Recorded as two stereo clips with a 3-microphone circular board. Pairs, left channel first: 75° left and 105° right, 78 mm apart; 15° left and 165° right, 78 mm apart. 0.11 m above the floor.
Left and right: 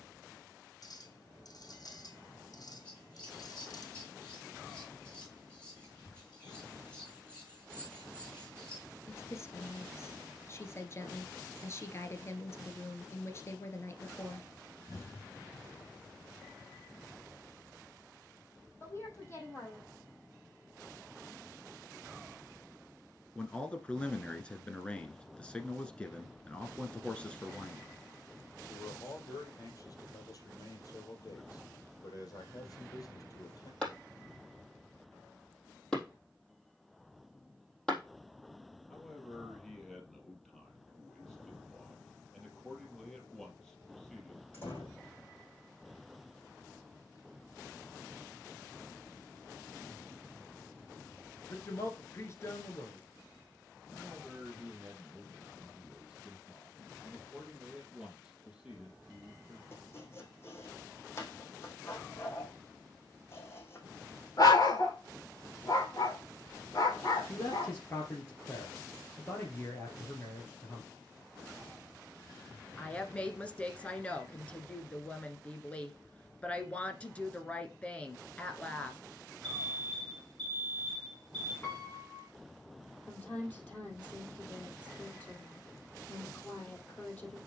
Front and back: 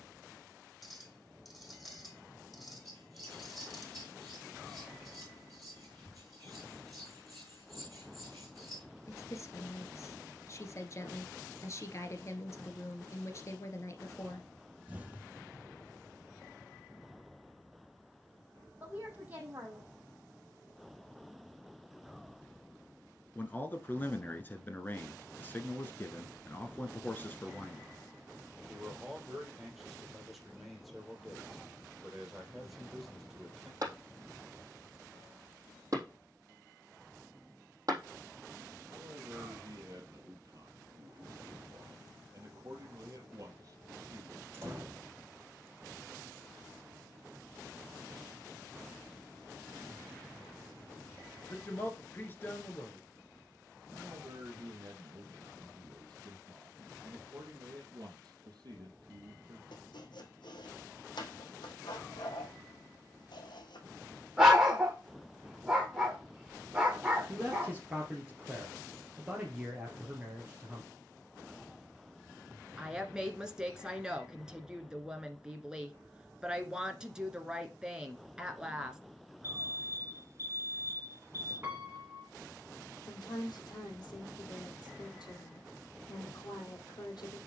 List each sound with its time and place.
0.8 s a clink: 110° left, 3 m
2.9 s scissors: 150° left, 3.5 m
9.1 s a woman speaking: 40° left, 1.5 m
14.9 s an explosion: 125° left, 0.9 m
18.8 s a woman speaking: 130° left, 4.5 m
23.4 s a man speaking: 20° left, 1.1 m
28.7 s a man speaking: 105° left, 3 m
33.8 s a clap: 155° left, 3.5 m
38.9 s a man speaking: 160° left, 3 m
44.5 s a door slam: 135° left, 4 m
51.5 s a man speaking: 55° left, 1.6 m
53.9 s a man speaking: straight behind, 4 m
59.7 s chopping: 20° left, 1.7 m
64.4 s a dog barking: 120° left, 3 m
67.3 s a man speaking: 125° left, 2 m
72.8 s a woman speaking: 125° left, 1.5 m
79.4 s an alarm: 125° right, 1.3 m
81.6 s a piano: 130° left, 4 m
83.1 s a woman speaking: 5° left, 3.5 m